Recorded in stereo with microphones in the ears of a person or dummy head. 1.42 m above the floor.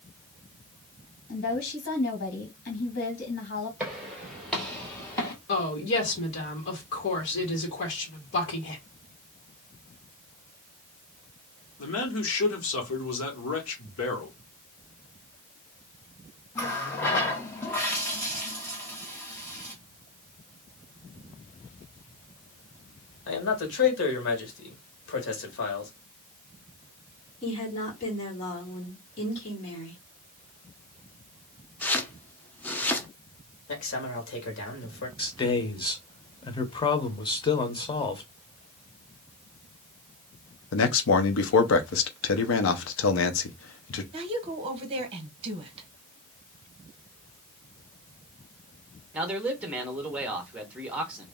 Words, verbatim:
And though she saw nobody, and he lived in the hollow... Oh, yes, madame, of course it is a question of Buckingham. The man who should have suffered was that wretch Beryl. I am not the traitor, your majesty, protested Files. He had not been there long when in came Mary. Next summer I'll take her down in the fort. Six days, and her problem was still unsolved. The next morning before breakfast, Teddy ran off to tell Nancy. To... Now you go over there and do it. Now there lived a man a little way off who had three oxen,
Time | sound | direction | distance
1.3 | a woman speaking | 80° left | 1.8 m
3.8 | footsteps | 5° right (ahead or behind) | 2.0 m
5.5 | a woman speaking | 70° left (ahead or behind) | 1.5 m
11.8 | a man speaking | 80° left | 1.5 m
16.6 | a running tap | 15° left (ahead or behind) | 0.6 m
23.3 | a man speaking | 75° left (ahead or behind) | 1.4 m
27.4 | a woman speaking | 40° left (ahead or behind) | 1.9 m
31.8 | chopping | 10° left (ahead or behind) | 0.7 m
33.7 | a man speaking | 75° left (ahead or behind) | 1.4 m
35.2 | a man speaking | 25° left (ahead or behind) | 0.8 m
40.7 | a man speaking | 80° left | 0.8 m
44.1 | a woman speaking | 35° right (ahead or behind) | 1.0 m
49.1 | a man speaking | 5° right (ahead or behind) | 1.2 m